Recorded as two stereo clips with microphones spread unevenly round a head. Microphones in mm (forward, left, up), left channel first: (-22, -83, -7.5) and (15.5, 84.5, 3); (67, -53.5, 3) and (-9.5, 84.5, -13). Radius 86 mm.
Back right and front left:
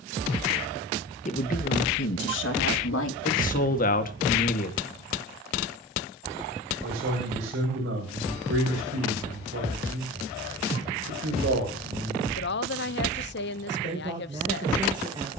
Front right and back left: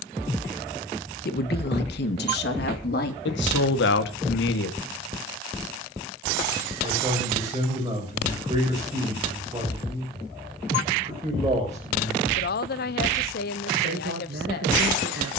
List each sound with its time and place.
1.2 s a woman speaking: 50° right, 1.5 m; by 3.1 s 95° right, 2.5 m
3.2 s a man speaking: 55° right, 1.9 m
6.8 s a man speaking: 50° left, 7 m
12.4 s a woman speaking: 80° right, 0.8 m
13.8 s a man speaking: 140° left, 1.8 m